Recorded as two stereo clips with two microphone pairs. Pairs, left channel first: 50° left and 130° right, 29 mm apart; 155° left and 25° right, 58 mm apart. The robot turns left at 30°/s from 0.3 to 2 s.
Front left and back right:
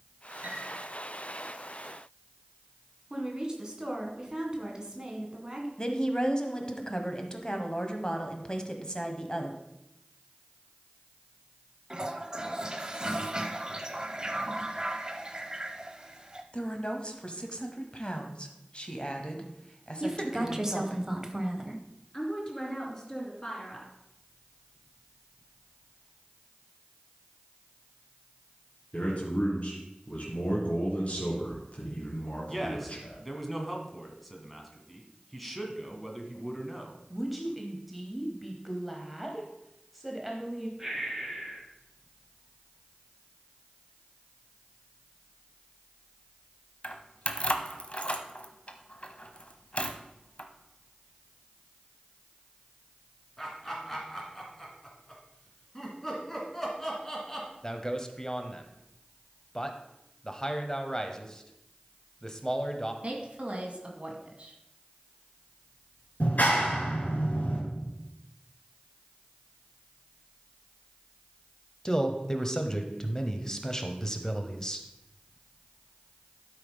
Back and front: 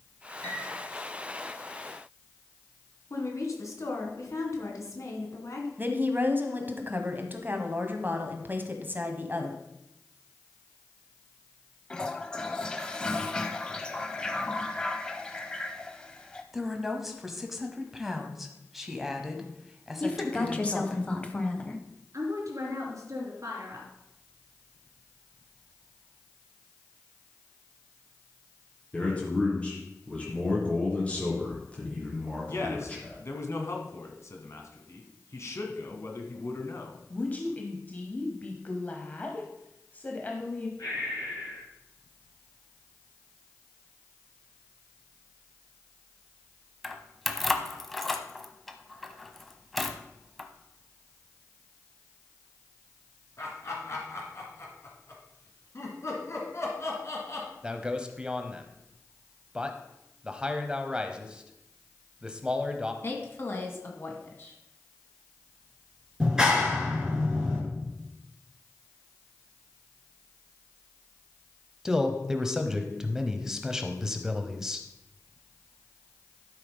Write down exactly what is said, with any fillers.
When we reached the store, we found to our dismay that the wagon... Then he rose and went to the cupboard and took out a larger bottle and placed it beside the other. There are notes for six hundred pounds, she added, as you I forgot yourself and thought for another. I'm going to run out and stir the fire up. There at the roots was more gold and silver than even Mark yes, Rich had. There was no help for it, said the master thief. He should go, whether he would or no. Would you indeed be glad? Said Emily. Thou goest beyond them. But the higher thou risest, the smaller doth... Baked fillets of whitefish. Still, they were subject to many special disabilities.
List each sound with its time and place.
0.4 s a piano: 135° right, 2 m; by 0.8 s 150° right, 2 m
3.1 s a woman speaking: 170° left, 2 m
5.8 s a woman speaking: 10° left, 1.2 m
11.9 s a toilet flushing: 140° right, 0.9 m
16.5 s a woman speaking: 60° left, 1.3 m
20.0 s a woman speaking: 170° right, 1.2 m
22.1 s a woman speaking: 10° right, 3 m
28.9 s a man speaking: 90° left, 3 m
32.5 s a man speaking: 140° left, 1.8 m
37.1 s a woman speaking: 150° left, 1.1 m
40.8 s breathing: 155° left, 2.5 m
46.8 s keys jangling: 70° left, 0.9 m
53.4 s laughter: 130° left, 2.5 m
57.6 s a man speaking: 25° left, 0.9 m
63.0 s a woman speaking: 165° right, 2 m
66.2 s a clap: 55° left, 3 m
71.8 s a man speaking: 40° left, 1.0 m